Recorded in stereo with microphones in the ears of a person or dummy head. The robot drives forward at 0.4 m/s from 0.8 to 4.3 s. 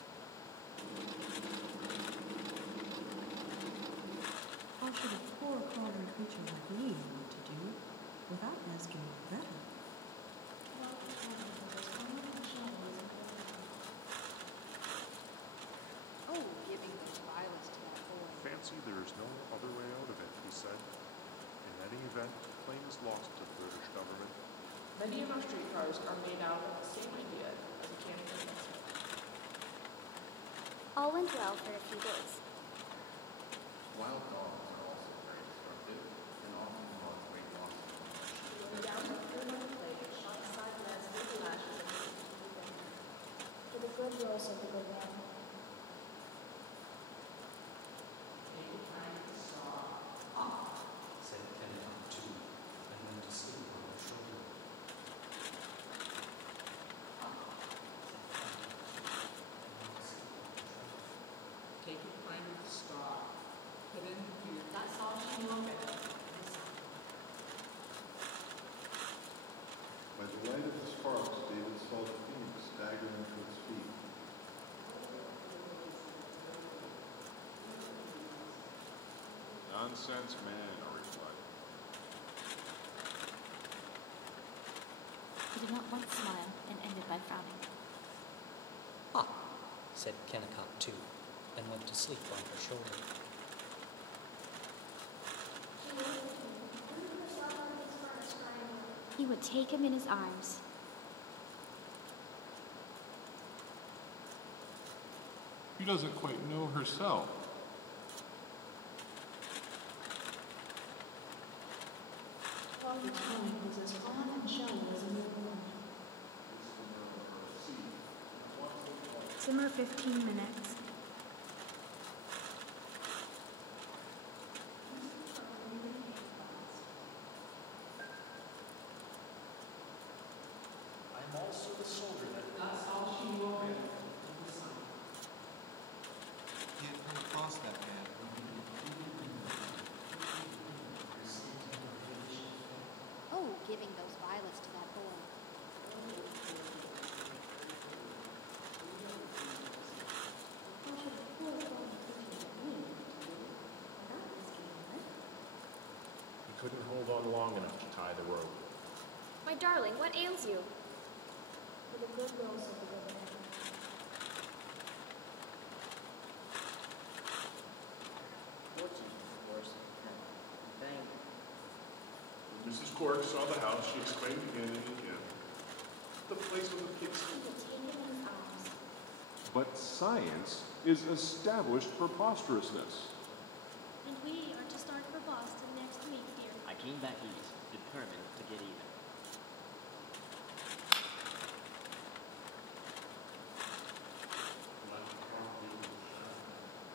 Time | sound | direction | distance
4.8 | a woman speaking | 45° right (ahead or behind) | 1.0 m
10.7 | a woman speaking | 60° left (ahead or behind) | 2.5 m
16.3 | a woman speaking | 70° left (ahead or behind) | 1.0 m
18.3 | a man speaking | 55° left (ahead or behind) | 0.7 m
24.9 | a woman speaking | 85° left | 2.5 m
31.0 | a woman speaking | 20° left (ahead or behind) | 0.5 m
33.9 | a man speaking | 45° left (ahead or behind) | 2.0 m
38.5 | a woman speaking | 80° left | 4 m
43.7 | a woman speaking | 55° left (ahead or behind) | 1.3 m
48.5 | a woman speaking | 15° right (ahead or behind) | 6 m
50.4 | a man speaking | 70° left (ahead or behind) | 6 m
57.2 | a man speaking | 60° left (ahead or behind) | 4 m
61.8 | a woman speaking | 35° left (ahead or behind) | 2.5 m
64.7 | a woman speaking | 5° right (ahead or behind) | 3 m
70.2 | a man speaking | 60° left (ahead or behind) | 2.5 m
74.8 | a woman speaking | 20° left (ahead or behind) | 5 m
79.7 | a man speaking | 30° left (ahead or behind) | 1.0 m
85.5 | a woman speaking | 30° left (ahead or behind) | 0.7 m
89.1 | a man speaking | 40° left (ahead or behind) | 0.8 m
95.8 | a woman speaking | 40° right (ahead or behind) | 7.5 m
99.2 | a woman speaking | 75° left (ahead or behind) | 0.7 m
105.8 | a man speaking | 20° left (ahead or behind) | 0.9 m
112.8 | a woman speaking | 70° left (ahead or behind) | 2 m
116.5 | a man speaking | 55° left (ahead or behind) | 2 m
119.4 | a woman speaking | 65° right (ahead or behind) | 0.6 m
124.8 | a woman speaking | 20° right (ahead or behind) | 3 m
128.0 | a bell | 55° left (ahead or behind) | 4.5 m
131.1 | a man speaking | 55° left (ahead or behind) | 3.5 m
132.6 | a woman speaking | 25° right (ahead or behind) | 6.5 m
136.8 | a man speaking | 45° right (ahead or behind) | 1.0 m
138.2 | a man speaking | 35° right (ahead or behind) | 6.5 m
143.3 | a woman speaking | 55° left (ahead or behind) | 0.5 m
145.8 | a woman speaking | 75° left (ahead or behind) | 3.5 m
150.8 | a woman speaking | 35° left (ahead or behind) | 3 m
156.5 | a man speaking | 30° right (ahead or behind) | 0.6 m
159.5 | a woman speaking | 45° right (ahead or behind) | 0.5 m
161.9 | a woman speaking | 15° right (ahead or behind) | 1.0 m
168.8 | a man speaking | 70° left (ahead or behind) | 1.9 m
172.5 | a man speaking | 15° left (ahead or behind) | 1.9 m
177.3 | a woman speaking | 75° left (ahead or behind) | 2 m
179.5 | a man speaking | 70° left (ahead or behind) | 0.6 m
184.0 | a woman speaking | 85° left | 1.3 m
186.7 | a man speaking | centre (ahead or behind) | 0.6 m
190.9 | a clap | 5° left (ahead or behind) | 0.7 m
194.7 | a man speaking | 65° left (ahead or behind) | 3 m